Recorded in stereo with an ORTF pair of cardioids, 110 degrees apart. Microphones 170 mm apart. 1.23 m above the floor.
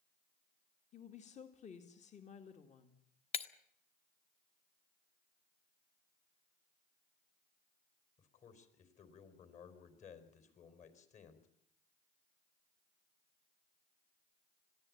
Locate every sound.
0.9 s a woman speaking: 45° left, 2.5 m
3.3 s breaking glass: 35° left, 1.4 m
8.2 s a man speaking: 45° left, 4.5 m